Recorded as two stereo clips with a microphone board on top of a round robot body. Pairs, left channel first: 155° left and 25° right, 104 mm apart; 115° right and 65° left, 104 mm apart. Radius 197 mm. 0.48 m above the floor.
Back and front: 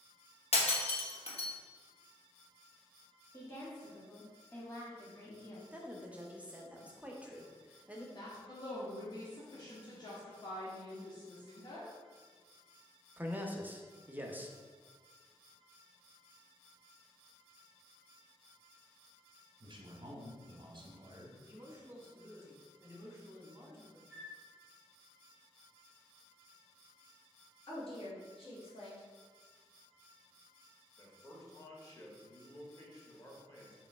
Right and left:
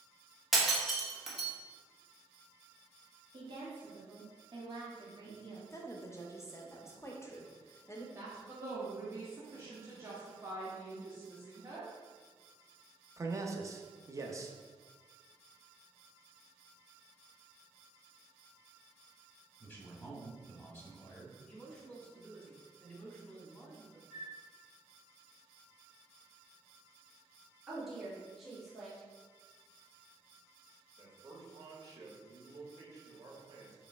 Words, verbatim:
He danced a little. They laughed a great deal. Seven of the judges said that was quite true. And that alone would be sufficient to justify you dismissing her? Parnassus, yes. When she went home, the monks inquired. Emotional stability and emotional enlargement. Oh dear, she exclaimed. That first launch ship, the new location of our planet,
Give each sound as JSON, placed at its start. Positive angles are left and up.
{"t": 0.5, "sound": "breaking glass", "azimuth_deg": 155, "distance_m": 0.9}
{"t": 3.3, "sound": "a woman speaking", "azimuth_deg": 95, "distance_m": 1.3}
{"t": 5.7, "sound": "a woman speaking", "azimuth_deg": -85, "distance_m": 0.8}
{"t": 8.2, "sound": "a woman speaking", "azimuth_deg": 125, "distance_m": 1.1}
{"t": 13.2, "sound": "a man speaking", "azimuth_deg": 40, "distance_m": 0.7}
{"t": 19.6, "sound": "a man speaking", "azimuth_deg": -35, "distance_m": 1.0}
{"t": 21.4, "sound": "a man speaking", "azimuth_deg": -45, "distance_m": 1.3}
{"t": 24.1, "sound": "a flute", "azimuth_deg": 165, "distance_m": 0.9}
{"t": 27.7, "sound": "a woman speaking", "azimuth_deg": 155, "distance_m": 1.9}
{"t": 31.0, "sound": "a man speaking", "azimuth_deg": 115, "distance_m": 1.4}